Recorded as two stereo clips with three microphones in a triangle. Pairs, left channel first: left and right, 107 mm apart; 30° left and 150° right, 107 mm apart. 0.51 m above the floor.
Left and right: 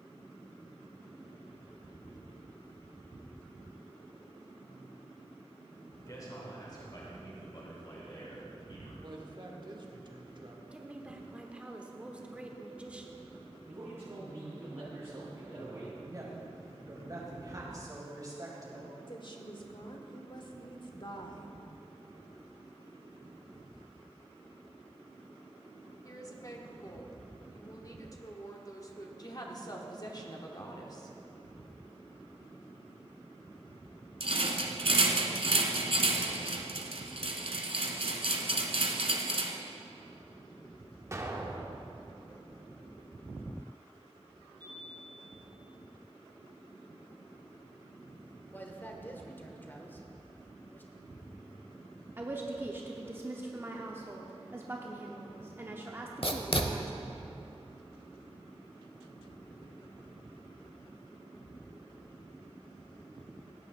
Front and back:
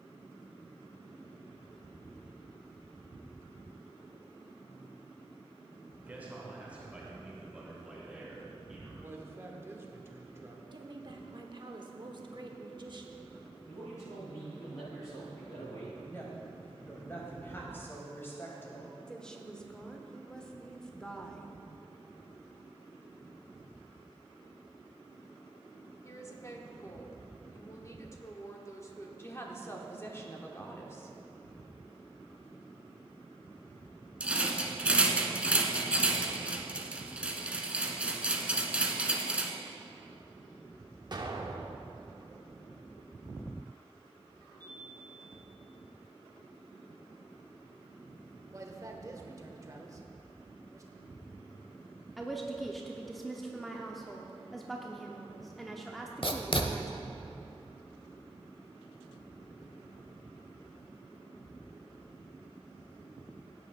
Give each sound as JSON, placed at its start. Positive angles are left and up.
{"t": 6.0, "sound": "a man speaking", "azimuth_deg": 140, "distance_m": 1.8}
{"t": 9.0, "sound": "a man speaking", "azimuth_deg": -95, "distance_m": 1.4}
{"t": 10.7, "sound": "a woman speaking", "azimuth_deg": -165, "distance_m": 1.1}
{"t": 13.7, "sound": "a man speaking", "azimuth_deg": -25, "distance_m": 4.0}
{"t": 16.0, "sound": "a woman speaking", "azimuth_deg": -40, "distance_m": 2.5}
{"t": 19.1, "sound": "a woman speaking", "azimuth_deg": 110, "distance_m": 1.1}
{"t": 26.0, "sound": "a woman speaking", "azimuth_deg": 65, "distance_m": 1.1}
{"t": 29.2, "sound": "a woman speaking", "azimuth_deg": 80, "distance_m": 1.2}
{"t": 34.2, "sound": "a rattle", "azimuth_deg": -70, "distance_m": 1.0}
{"t": 41.1, "sound": "an explosion", "azimuth_deg": -140, "distance_m": 0.9}
{"t": 44.6, "sound": "a chime", "azimuth_deg": -45, "distance_m": 4.0}
{"t": 48.5, "sound": "a man speaking", "azimuth_deg": 160, "distance_m": 1.3}
{"t": 52.2, "sound": "a woman speaking", "azimuth_deg": -60, "distance_m": 0.8}
{"t": 56.2, "sound": "writing", "azimuth_deg": 60, "distance_m": 0.7}